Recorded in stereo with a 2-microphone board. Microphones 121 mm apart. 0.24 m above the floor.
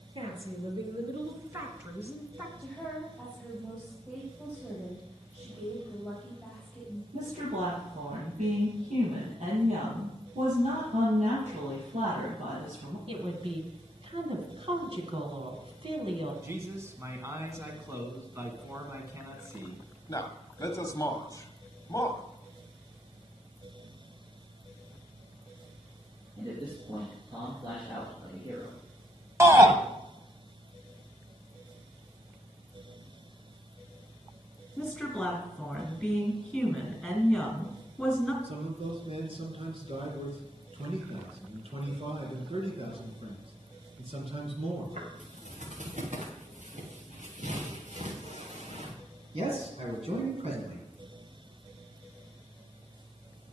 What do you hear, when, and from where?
0.1 s a woman speaking: 45° right (ahead or behind), 4 m; by 2.5 s 5° right (ahead or behind), 1.8 m
2.6 s a woman speaking: 10° right (ahead or behind), 5.5 m
7.1 s a woman speaking: 70° right (ahead or behind), 6.5 m
13.1 s a woman speaking: 50° right (ahead or behind), 2 m
16.4 s a man speaking: 20° right (ahead or behind), 2.0 m
20.1 s a man speaking: 25° left (ahead or behind), 1.1 m
26.4 s a man speaking: 35° right (ahead or behind), 3.5 m
29.4 s a shout: 25° right (ahead or behind), 1.0 m
34.8 s a woman speaking: centre (ahead or behind), 4 m
38.4 s a man speaking: 50° right (ahead or behind), 3 m
45.0 s footsteps: 80° right, 4 m; by 49.0 s 60° right (ahead or behind), 4.5 m
49.3 s a man speaking: 55° right (ahead or behind), 2 m